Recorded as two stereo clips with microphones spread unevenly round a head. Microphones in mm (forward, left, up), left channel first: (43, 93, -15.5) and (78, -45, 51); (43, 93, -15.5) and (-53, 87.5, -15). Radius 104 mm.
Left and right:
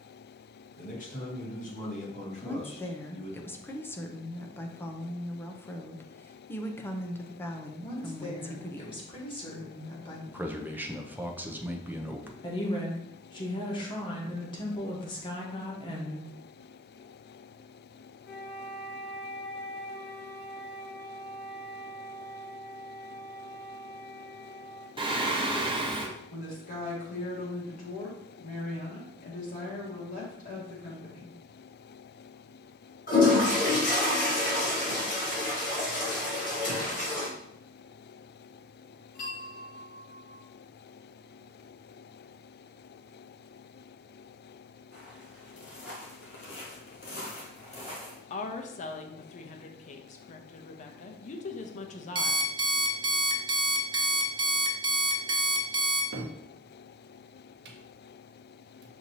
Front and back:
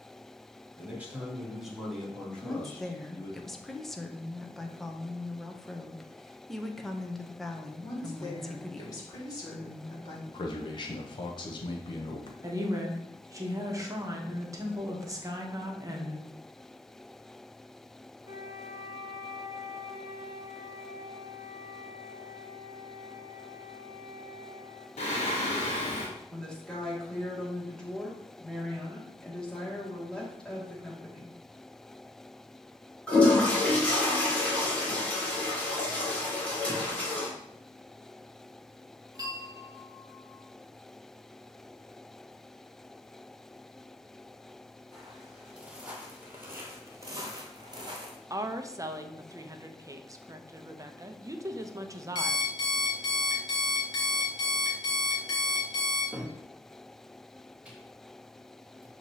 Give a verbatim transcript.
The next time you lose money upon trust, there, it was pretty certain that by following the rough road, he would come into the valley from whence he could eat. It was pretty certain that by preservation of foxes might be an hope. At Erech, she had a shrine in the temple of the sky god and when the sky cleared over the dwarf, Mariana, and Desire were left of the company. Are selling the three hundred capes, corrected Rebecca. You did as much as I.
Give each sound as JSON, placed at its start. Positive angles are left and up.
{"t": 0.7, "sound": "a man speaking", "azimuth_deg": 110, "distance_m": 2.0}
{"t": 2.4, "sound": "a woman speaking", "azimuth_deg": 90, "distance_m": 0.6}
{"t": 7.8, "sound": "a woman speaking", "azimuth_deg": 55, "distance_m": 2.0}
{"t": 10.3, "sound": "a man speaking", "azimuth_deg": 20, "distance_m": 0.7}
{"t": 12.4, "sound": "a woman speaking", "azimuth_deg": 130, "distance_m": 1.0}
{"t": 18.2, "sound": "a flute", "azimuth_deg": 120, "distance_m": 1.4}
{"t": 25.0, "sound": "singing", "azimuth_deg": -15, "distance_m": 0.9}
{"t": 26.3, "sound": "a woman speaking", "azimuth_deg": 85, "distance_m": 2.0}
{"t": 33.1, "sound": "a toilet flushing", "azimuth_deg": 80, "distance_m": 2.0}
{"t": 39.1, "sound": "a bell", "azimuth_deg": 130, "distance_m": 1.3}
{"t": 44.9, "sound": "footsteps", "azimuth_deg": 95, "distance_m": 2.0}
{"t": 48.3, "sound": "a woman speaking", "azimuth_deg": 125, "distance_m": 0.5}
{"t": 52.1, "sound": "an alarm clock", "azimuth_deg": -45, "distance_m": 0.6}
{"t": 56.1, "sound": "a cupboard door", "azimuth_deg": -95, "distance_m": 0.6}